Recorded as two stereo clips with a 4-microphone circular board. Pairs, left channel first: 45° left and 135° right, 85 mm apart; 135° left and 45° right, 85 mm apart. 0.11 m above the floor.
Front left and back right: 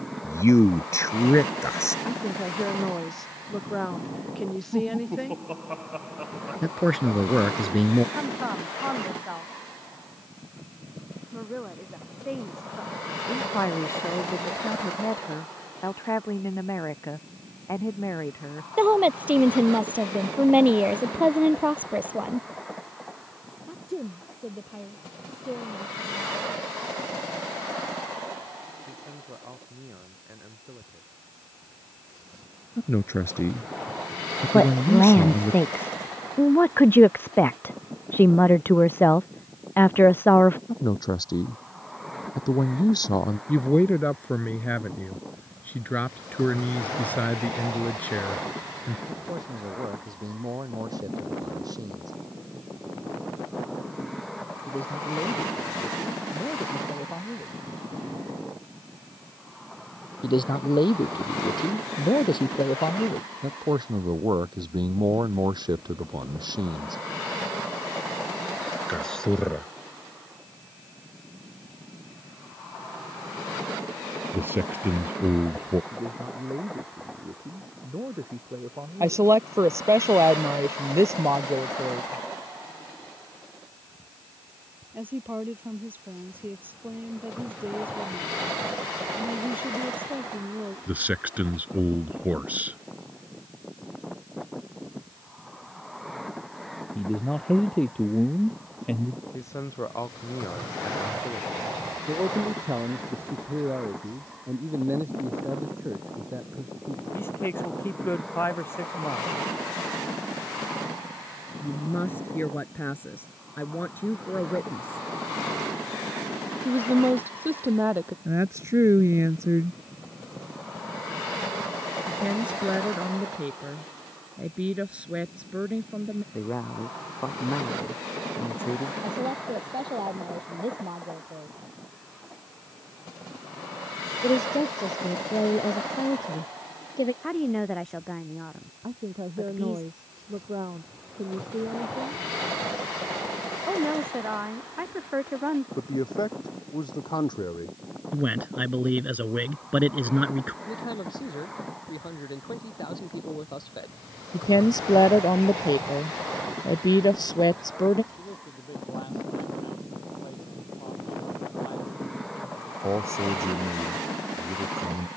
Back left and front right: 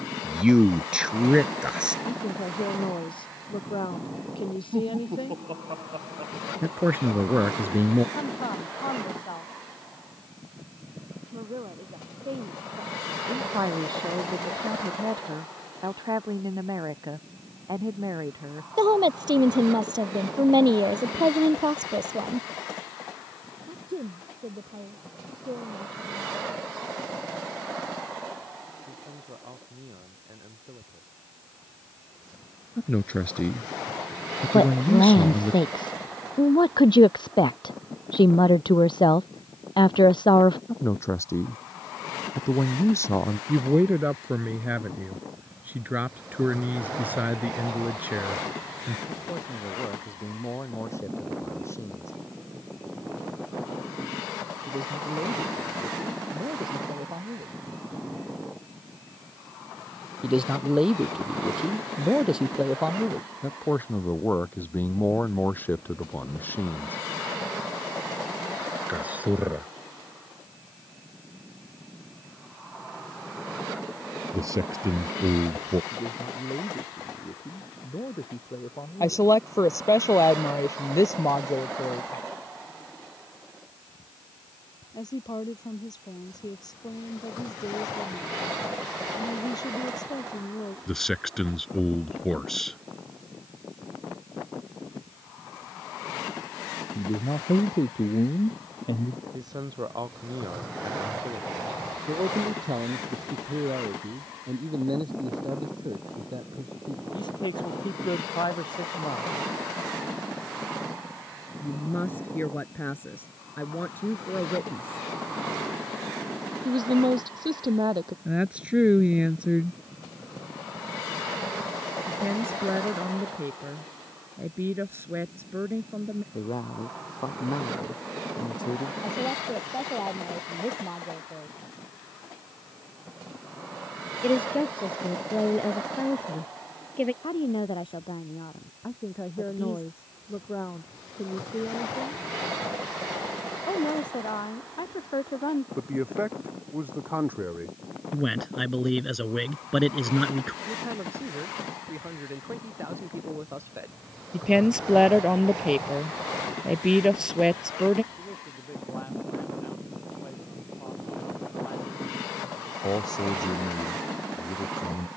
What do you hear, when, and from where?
0.2 s a man speaking: 25° left
2.0 s a woman speaking: 135° left
4.7 s laughter: 55° right
6.6 s a man speaking: 45° right
8.2 s a woman speaking: 150° left
11.3 s a woman speaking: 45° right
13.3 s a woman speaking: 5° right
18.8 s a woman speaking: 65° right
23.7 s a woman speaking: 45° right
28.9 s a man speaking: 75° right
32.8 s a man speaking: 75° left
34.5 s a woman speaking: 110° left
40.7 s a man speaking: 80° left
43.5 s a man speaking: straight ahead
49.1 s a man speaking: 170° right
54.7 s a man speaking: 25° right
60.2 s a man speaking: 35° left
63.4 s a man speaking: 160° right
68.9 s a man speaking: 20° right
74.3 s a man speaking: 80° right
75.9 s a man speaking: 170° left
79.0 s a woman speaking: straight behind
84.9 s a woman speaking: 160° left
90.9 s a man speaking: 145° right
97.0 s a man speaking: 125° left
99.3 s a man speaking: 5° right
102.1 s a man speaking: 70° right
107.1 s a man speaking: 105° left
111.6 s a woman speaking: 90° left
116.7 s a woman speaking: 70° right
118.2 s a woman speaking: 110° right
122.1 s a woman speaking: 70° right
126.3 s a man speaking: 110° left
129.0 s a woman speaking: 150° right
134.2 s a woman speaking: 70° left
137.2 s a woman speaking: 130° left
138.8 s a woman speaking: 165° right
143.7 s a woman speaking: 160° left
145.8 s a man speaking: 20° left
148.1 s a man speaking: 130° right
150.7 s a man speaking: 15° left
154.3 s a woman speaking: 35° left
158.1 s a man speaking: 70° left
162.8 s a man speaking: 170° left